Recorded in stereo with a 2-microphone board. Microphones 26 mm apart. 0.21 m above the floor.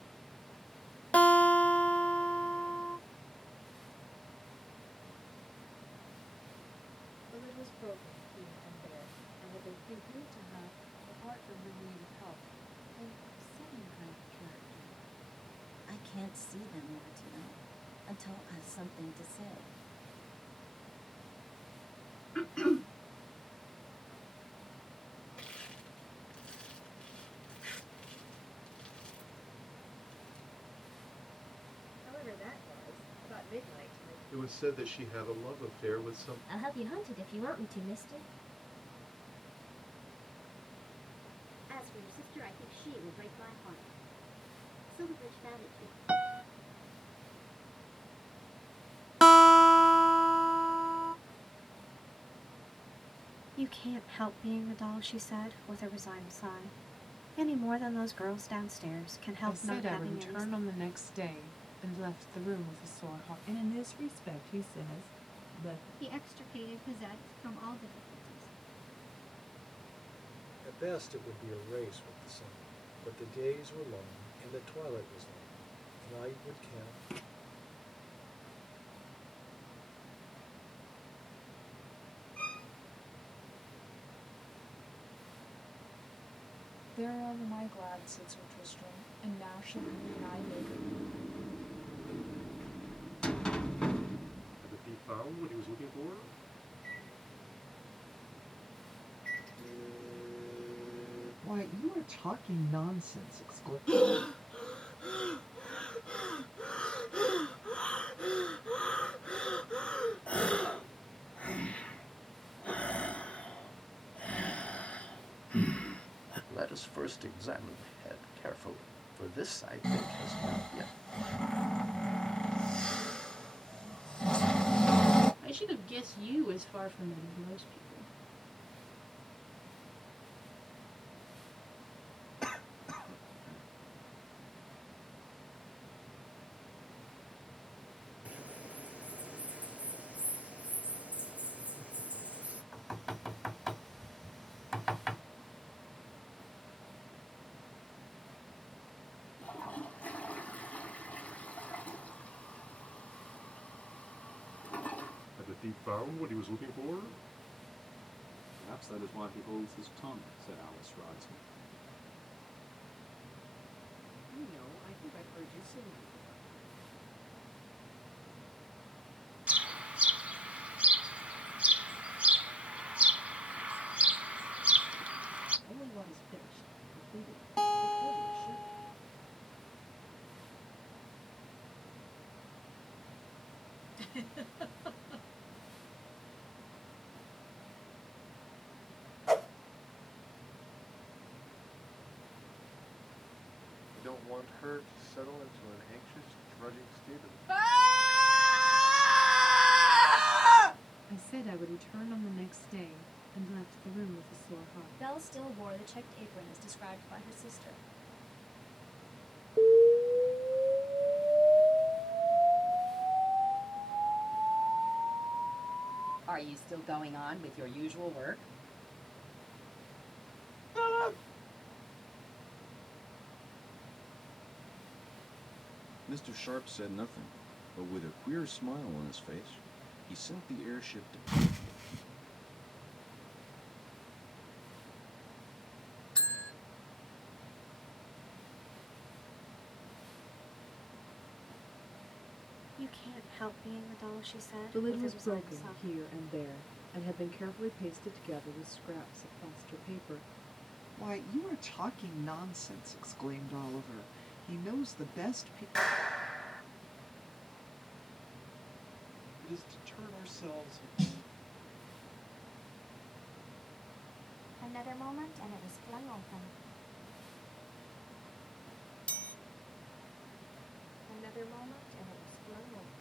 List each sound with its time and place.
1.1 s a guitar: 65° left (ahead or behind), 1.0 m
7.3 s a woman speaking: 10° left (ahead or behind), 3 m
9.9 s a woman speaking: 10° left (ahead or behind), 1.3 m
15.9 s a woman speaking: 25° left (ahead or behind), 1.5 m
22.4 s throat clearing: 35° left (ahead or behind), 1.3 m
25.4 s crushing: 35° left (ahead or behind), 1.8 m
32.0 s a woman speaking: 20° right (ahead or behind), 2 m
34.3 s a man speaking: 40° right (ahead or behind), 2 m
36.5 s a woman speaking: 5° right (ahead or behind), 2.5 m
41.7 s a woman speaking: 50° right (ahead or behind), 2 m
46.1 s a piano: 65° right (ahead or behind), 0.6 m
49.2 s a guitar: 15° right (ahead or behind), 0.7 m
53.6 s a woman speaking: 15° left (ahead or behind), 1.1 m
59.5 s a woman speaking: 20° right (ahead or behind), 1.0 m
63.5 s a woman speaking: 5° left (ahead or behind), 1.9 m
66.0 s a woman speaking: 15° left (ahead or behind), 2.5 m
70.6 s a man speaking: 10° left (ahead or behind), 3 m
77.1 s writing: 20° left (ahead or behind), 2 m
82.4 s a violin: 60° left (ahead or behind), 2.5 m
87.0 s a woman speaking: 30° left (ahead or behind), 1.9 m
89.8 s a sliding door: 35° left (ahead or behind), 2.5 m
94.6 s a man speaking: 45° right (ahead or behind), 2 m
96.8 s a microwave: 25° left (ahead or behind), 2.5 m
101.4 s a woman speaking: 40° right (ahead or behind), 1.7 m
103.9 s breathing: 40° left (ahead or behind), 0.5 m
110.3 s a gasp: 55° left (ahead or behind), 0.9 m
116.5 s a man speaking: centre (ahead or behind), 1.1 m
119.8 s snoring: 35° left (ahead or behind), 1.1 m
125.4 s a woman speaking: 45° right (ahead or behind), 2.0 m
132.4 s a cough: 25° left (ahead or behind), 1.1 m
138.2 s a bird: 70° right (ahead or behind), 0.9 m
142.7 s knocking: 10° left (ahead or behind), 1.5 m
149.4 s a toilet flushing: 75° left (ahead or behind), 1.2 m
155.4 s a man speaking: 40° right (ahead or behind), 2 m
158.6 s a man speaking: 20° right (ahead or behind), 1.5 m
164.3 s a man speaking: 30° left (ahead or behind), 2 m
169.5 s a bird: 55° right (ahead or behind), 0.6 m
175.7 s a man speaking: 30° left (ahead or behind), 1.4 m
177.6 s a guitar: 30° left (ahead or behind), 1.6 m
184.0 s a giggle: 35° left (ahead or behind), 1.9 m
189.3 s a whoosh: centre (ahead or behind), 0.9 m
194.0 s a man speaking: 5° left (ahead or behind), 1.0 m
197.5 s a shout: 25° right (ahead or behind), 1.1 m
201.1 s a woman speaking: 25° left (ahead or behind), 3 m
205.0 s a woman speaking: 5° right (ahead or behind), 1.1 m
209.6 s an explosion: 55° right (ahead or behind), 1.5 m
216.3 s a woman speaking: 25° right (ahead or behind), 1.0 m
220.8 s a shout: 35° left (ahead or behind), 1.7 m
226.1 s a man speaking: 25° left (ahead or behind), 1.0 m
231.3 s a thud: 5° left (ahead or behind), 0.5 m
236.2 s a bell: 35° left (ahead or behind), 1.5 m
242.8 s a woman speaking: 5° left (ahead or behind), 1.1 m
244.7 s a woman speaking: 35° left (ahead or behind), 2 m
251.0 s a woman speaking: 30° left (ahead or behind), 1.7 m
255.8 s a clap: 10° left (ahead or behind), 3 m
259.4 s a man speaking: 15° right (ahead or behind), 1.3 m
261.0 s a snare drum: 5° left (ahead or behind), 1.1 m
264.6 s a woman speaking: 25° left (ahead or behind), 1.8 m
269.1 s a chime: 55° left (ahead or behind), 3 m
271.1 s a woman speaking: 55° left (ahead or behind), 2 m